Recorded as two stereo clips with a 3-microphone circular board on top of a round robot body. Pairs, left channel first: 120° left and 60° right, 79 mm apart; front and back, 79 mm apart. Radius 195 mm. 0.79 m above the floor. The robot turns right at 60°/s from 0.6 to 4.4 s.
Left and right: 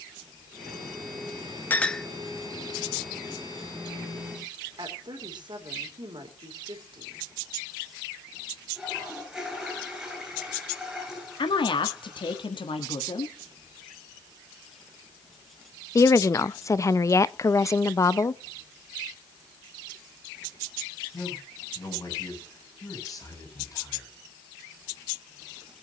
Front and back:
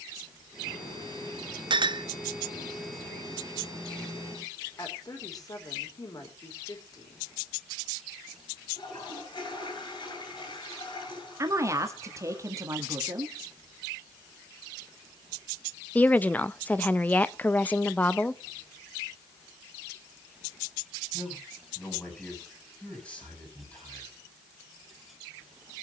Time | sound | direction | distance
1.7 | a clink | 175° right | 0.7 m
4.8 | a woman speaking | 40° right | 3.5 m
8.7 | a toilet flushing | 25° left | 9.5 m
11.4 | a woman speaking | 130° left | 1.6 m
15.9 | a woman speaking | 70° left | 0.8 m
21.1 | a man speaking | 75° left | 9.5 m